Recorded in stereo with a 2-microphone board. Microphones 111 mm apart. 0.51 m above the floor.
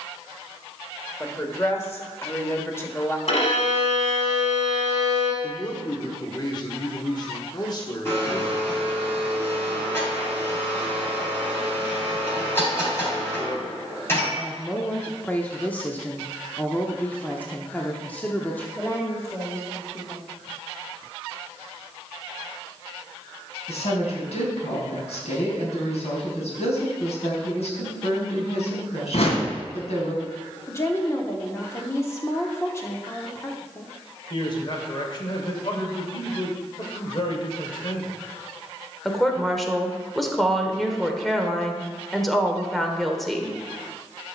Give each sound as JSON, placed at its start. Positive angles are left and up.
{"t": 1.2, "sound": "a woman speaking", "side_deg": 25, "distance_m": 1.5}
{"t": 3.3, "sound": "a violin", "side_deg": 65, "distance_m": 1.6}
{"t": 5.4, "sound": "a man speaking", "side_deg": 40, "distance_m": 1.3}
{"t": 8.1, "sound": "a blender", "side_deg": 20, "distance_m": 4.0}
{"t": 14.3, "sound": "a woman speaking", "side_deg": 15, "distance_m": 0.9}
{"t": 18.8, "sound": "a woman speaking", "side_deg": 25, "distance_m": 1.4}
{"t": 23.7, "sound": "a woman speaking", "side_deg": 75, "distance_m": 3.0}
{"t": 29.1, "sound": "a whoosh", "side_deg": 65, "distance_m": 2.0}
{"t": 30.7, "sound": "a woman speaking", "side_deg": 25, "distance_m": 1.1}
{"t": 34.3, "sound": "a man speaking", "side_deg": 45, "distance_m": 1.7}
{"t": 39.0, "sound": "a woman speaking", "side_deg": 0, "distance_m": 1.2}